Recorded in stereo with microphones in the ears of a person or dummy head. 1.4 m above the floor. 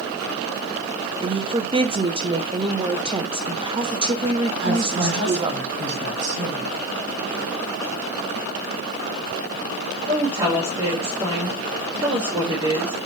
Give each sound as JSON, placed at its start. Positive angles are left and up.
{"t": 1.2, "sound": "a woman speaking", "side_deg": -25, "distance_m": 0.9}
{"t": 4.6, "sound": "a woman speaking", "side_deg": -40, "distance_m": 4.5}
{"t": 10.1, "sound": "a woman speaking", "side_deg": -25, "distance_m": 3.0}